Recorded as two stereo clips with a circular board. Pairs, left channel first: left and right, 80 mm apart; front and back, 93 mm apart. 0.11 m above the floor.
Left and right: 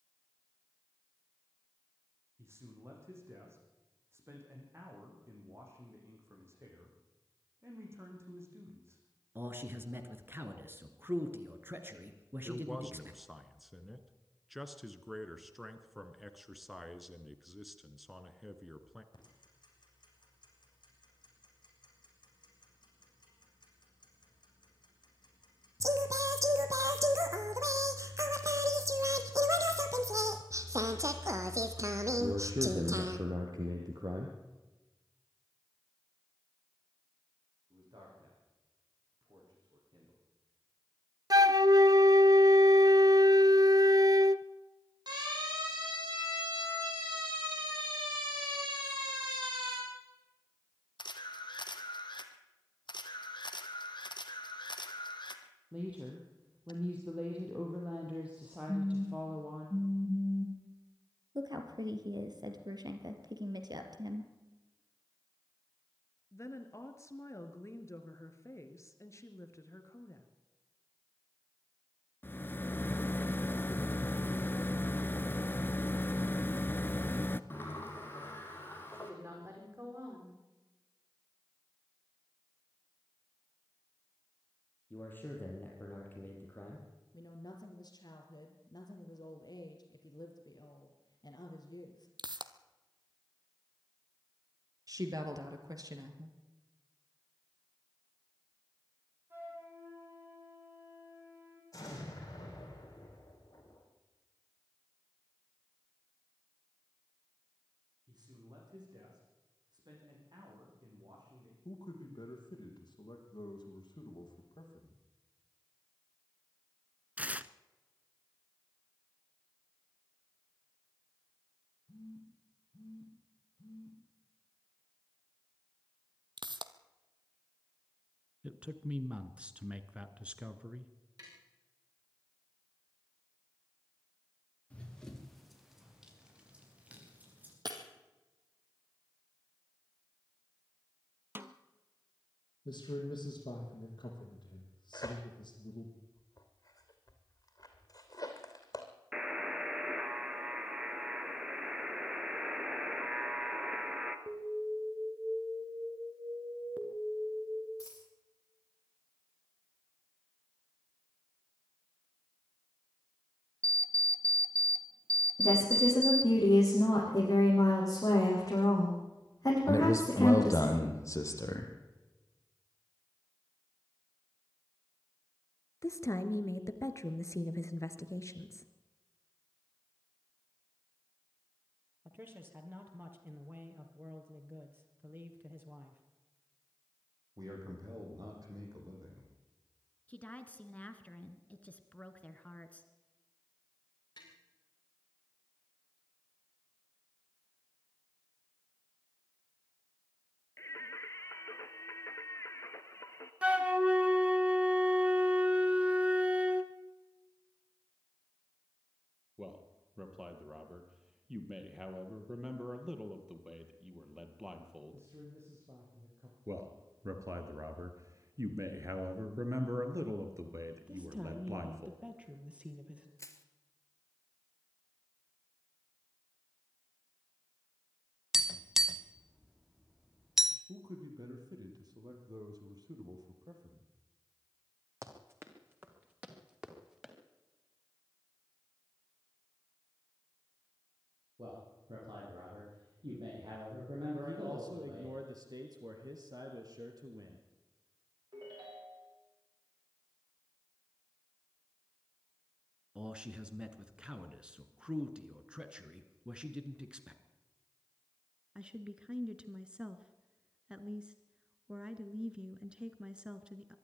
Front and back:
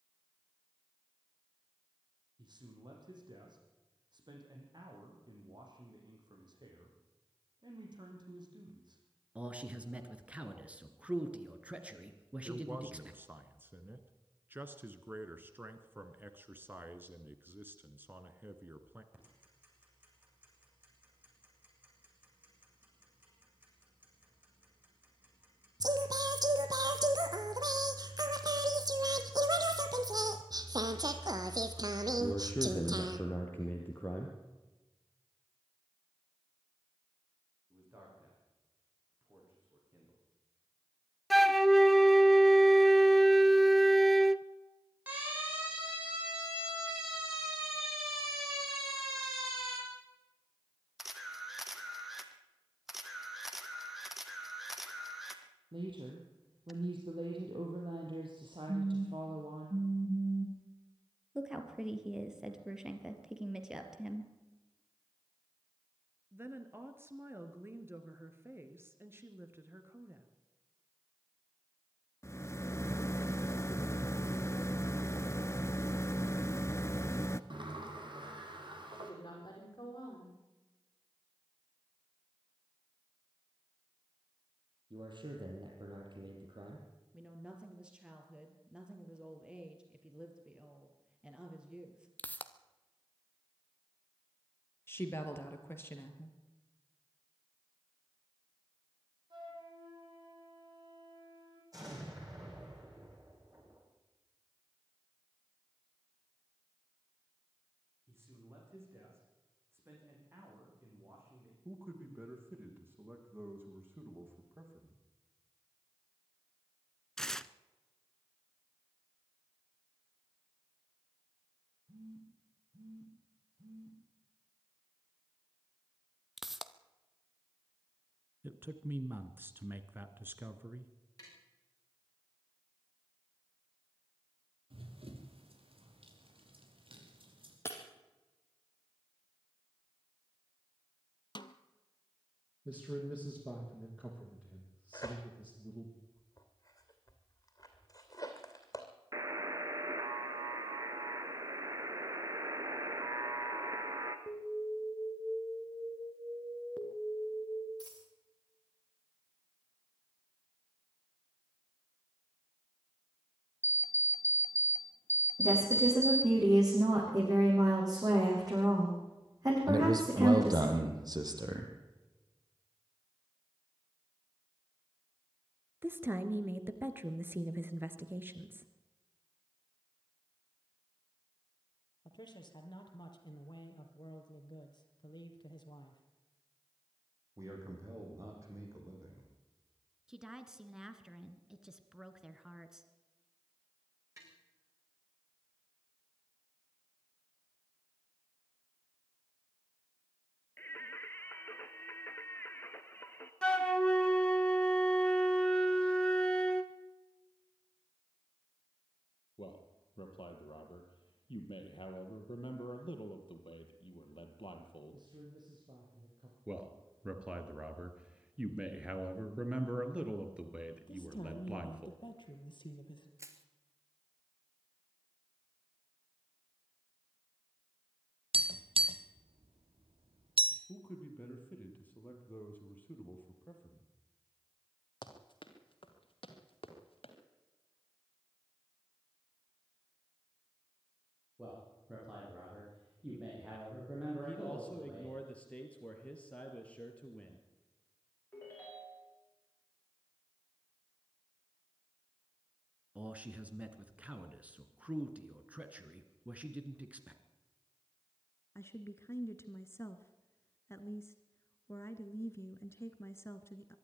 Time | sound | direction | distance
2.4 | a man speaking | 145° right | 5.5 m
9.3 | a man speaking | 115° right | 1.9 m
12.4 | a man speaking | 175° right | 1.5 m
19.1 | ticking | 110° left | 7.5 m
25.8 | singing | 135° right | 1.5 m
32.2 | a man speaking | 70° right | 2 m
37.7 | a man speaking | 115° right | 9.5 m
41.3 | a flute | 90° right | 0.6 m
45.1 | a siren | 110° right | 8.5 m
51.0 | a camera shutter | 90° left | 1.5 m
55.7 | a woman speaking | 165° right | 3 m
58.7 | a phone buzzing | 170° right | 3 m
61.4 | a woman speaking | 100° right | 2.5 m
66.3 | a woman speaking | 125° left | 1.9 m
72.2 | a rattle | 40° left | 0.7 m
77.5 | a sliding door | 150° left | 3.5 m
78.9 | a woman speaking | 40° right | 7 m
84.9 | a man speaking | 155° left | 3.5 m
87.1 | a woman speaking | 100° left | 2.5 m
92.2 | a pop | 70° right | 1.0 m
94.9 | a woman speaking | 60° right | 2.5 m
99.3 | a flute | 150° right | 4.5 m
101.7 | an explosion | 130° left | 7.5 m
108.1 | a man speaking | 115° right | 8.5 m
111.7 | a man speaking | 110° left | 4.5 m
117.2 | tearing paper | 75° right | 0.6 m
121.9 | a phone buzzing | 125° left | 5.5 m
126.4 | a pop | 95° right | 0.9 m
128.4 | a man speaking | 145° right | 1.3 m
131.2 | tapping | 50° right | 7.5 m
134.7 | running footsteps | 165° left | 3 m
137.7 | breaking glass | 60° right | 3 m
141.3 | a snare drum | 30° right | 1.0 m
142.7 | a man speaking | 100° left | 3.5 m
144.9 | tearing paper | 50° left | 2.5 m
149.1 | a buzzer | 165° right | 1.5 m
154.3 | an alarm | 60° right | 2 m
157.8 | a dropped coin | 140° left | 6.5 m
163.6 | an alarm clock | 60° right | 0.9 m
165.4 | a woman speaking | 135° left | 6.5 m
169.7 | a man speaking | 140° left | 3 m
175.8 | a woman speaking | 120° left | 1.5 m
182.1 | a man speaking | 30° right | 3 m
187.4 | a man speaking | 125° right | 6 m
190.1 | a woman speaking | 110° left | 1.5 m
194.2 | tapping | 120° left | 7 m
200.6 | singing | 55° left | 1.0 m
203.4 | a flute | 60° right | 1.2 m
209.4 | a man speaking | 10° right | 2.5 m
214.9 | a man speaking | 145° right | 4.5 m
216.5 | a man speaking | 110° right | 2 m
220.9 | a woman speaking | 15° right | 3 m
223.2 | crushing | 130° left | 1.3 m
228.3 | tapping | 175° right | 1.0 m
230.7 | a man speaking | 70° right | 3 m
235.0 | running footsteps | 40° right | 3 m
241.4 | a man speaking | 100° right | 6 m
244.2 | a man speaking | 75° right | 2.5 m
248.3 | a ringtone | 70° right | 10 m
252.9 | a man speaking | 140° right | 1.6 m
258.6 | a woman speaking | 25° right | 1.2 m